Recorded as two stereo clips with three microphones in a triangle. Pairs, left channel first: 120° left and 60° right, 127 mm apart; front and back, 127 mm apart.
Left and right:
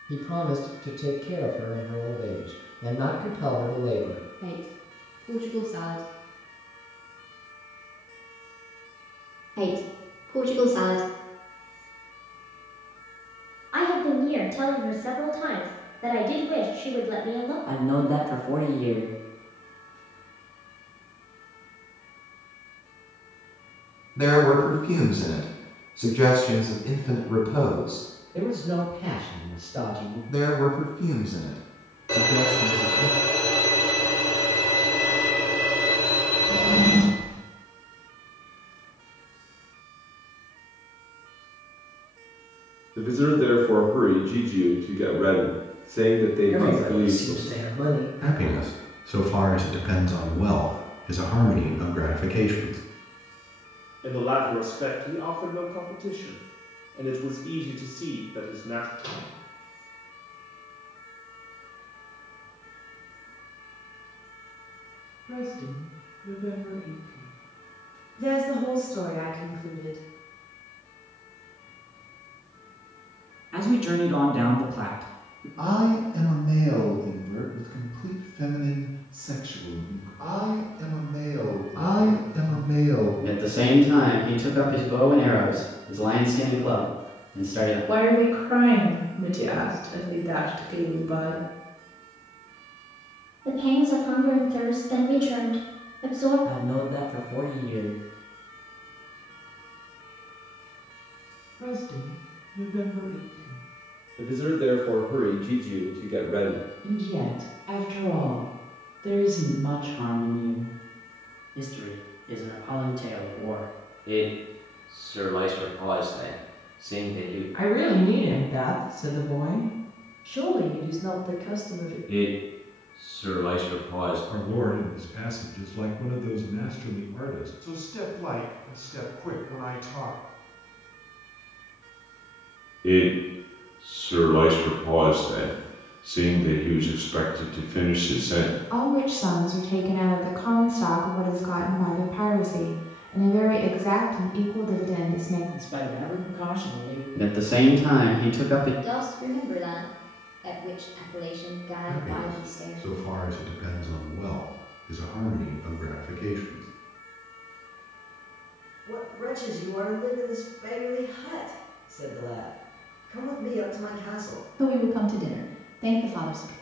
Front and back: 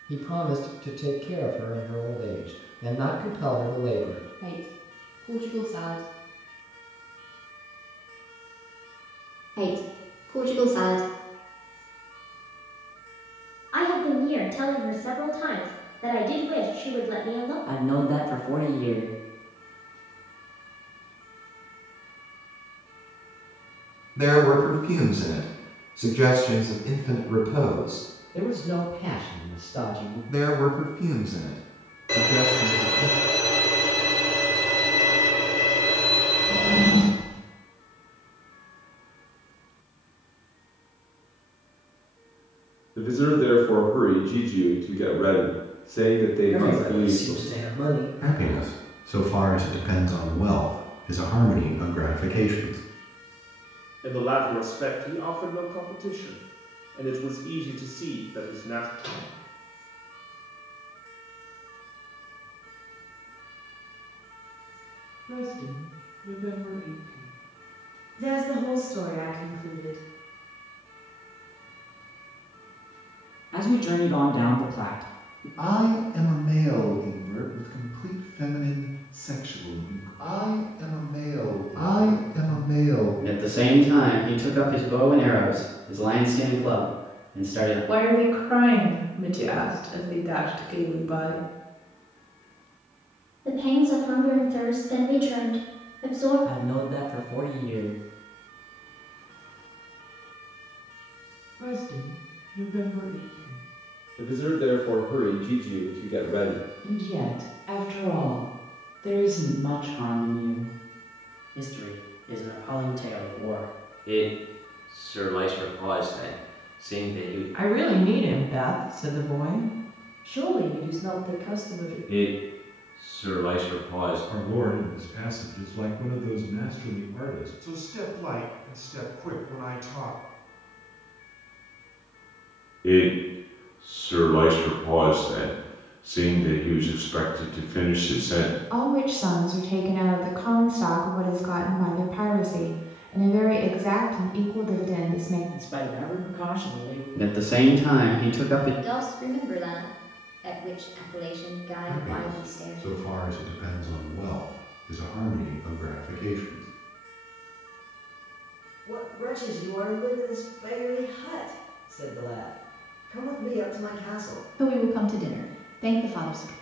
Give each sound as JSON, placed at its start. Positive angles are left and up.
{"t": 0.1, "sound": "a man speaking", "azimuth_deg": 95, "distance_m": 1.3}
{"t": 4.4, "sound": "a woman speaking", "azimuth_deg": -130, "distance_m": 2.0}
{"t": 9.6, "sound": "a woman speaking", "azimuth_deg": -45, "distance_m": 1.3}
{"t": 13.7, "sound": "a woman speaking", "azimuth_deg": -40, "distance_m": 1.4}
{"t": 17.7, "sound": "a man speaking", "azimuth_deg": -35, "distance_m": 1.1}
{"t": 24.2, "sound": "a man speaking", "azimuth_deg": 165, "distance_m": 1.2}
{"t": 28.3, "sound": "a man speaking", "azimuth_deg": -20, "distance_m": 1.8}
{"t": 30.3, "sound": "a man speaking", "azimuth_deg": 105, "distance_m": 1.3}
{"t": 32.1, "sound": "a violin", "azimuth_deg": 160, "distance_m": 1.2}
{"t": 36.5, "sound": "a drawer", "azimuth_deg": -15, "distance_m": 1.0}
{"t": 43.0, "sound": "a man speaking", "azimuth_deg": -25, "distance_m": 1.1}
{"t": 46.5, "sound": "a man speaking", "azimuth_deg": -130, "distance_m": 1.9}
{"t": 48.2, "sound": "a man speaking", "azimuth_deg": 25, "distance_m": 1.1}
{"t": 54.0, "sound": "a man speaking", "azimuth_deg": -60, "distance_m": 1.8}
{"t": 59.0, "sound": "a microwave", "azimuth_deg": -95, "distance_m": 1.8}
{"t": 65.3, "sound": "a woman speaking", "azimuth_deg": -130, "distance_m": 1.5}
{"t": 68.2, "sound": "a woman speaking", "azimuth_deg": 170, "distance_m": 1.1}
{"t": 73.5, "sound": "a man speaking", "azimuth_deg": 10, "distance_m": 1.8}
{"t": 75.6, "sound": "a man speaking", "azimuth_deg": -70, "distance_m": 1.5}
{"t": 80.2, "sound": "a man speaking", "azimuth_deg": -105, "distance_m": 1.4}
{"t": 81.8, "sound": "a man speaking", "azimuth_deg": 55, "distance_m": 1.4}
{"t": 83.2, "sound": "a man speaking", "azimuth_deg": -120, "distance_m": 1.7}
{"t": 87.9, "sound": "a woman speaking", "azimuth_deg": -105, "distance_m": 1.4}
{"t": 93.5, "sound": "a woman speaking", "azimuth_deg": -105, "distance_m": 1.8}
{"t": 96.5, "sound": "a man speaking", "azimuth_deg": 85, "distance_m": 1.2}
{"t": 101.6, "sound": "a woman speaking", "azimuth_deg": 40, "distance_m": 1.6}
{"t": 104.2, "sound": "a man speaking", "azimuth_deg": -25, "distance_m": 1.7}
{"t": 106.8, "sound": "a woman speaking", "azimuth_deg": -95, "distance_m": 1.6}
{"t": 111.5, "sound": "a man speaking", "azimuth_deg": -40, "distance_m": 1.4}
{"t": 114.1, "sound": "a man speaking", "azimuth_deg": -85, "distance_m": 1.2}
{"t": 117.5, "sound": "a woman speaking", "azimuth_deg": 100, "distance_m": 1.2}
{"t": 120.2, "sound": "a woman speaking", "azimuth_deg": -125, "distance_m": 1.2}
{"t": 122.1, "sound": "a man speaking", "azimuth_deg": 35, "distance_m": 1.3}
{"t": 124.3, "sound": "a man speaking", "azimuth_deg": 45, "distance_m": 1.2}
{"t": 127.6, "sound": "a man speaking", "azimuth_deg": 165, "distance_m": 1.0}
{"t": 132.8, "sound": "a man speaking", "azimuth_deg": -60, "distance_m": 1.7}
{"t": 138.7, "sound": "a woman speaking", "azimuth_deg": 115, "distance_m": 1.0}
{"t": 145.5, "sound": "a man speaking", "azimuth_deg": -70, "distance_m": 1.8}
{"t": 147.2, "sound": "a man speaking", "azimuth_deg": -40, "distance_m": 1.0}
{"t": 148.8, "sound": "a woman speaking", "azimuth_deg": -95, "distance_m": 1.6}
{"t": 151.9, "sound": "a man speaking", "azimuth_deg": -35, "distance_m": 1.8}
{"t": 158.9, "sound": "a man speaking", "azimuth_deg": -5, "distance_m": 2.0}
{"t": 164.6, "sound": "a woman speaking", "azimuth_deg": -80, "distance_m": 1.2}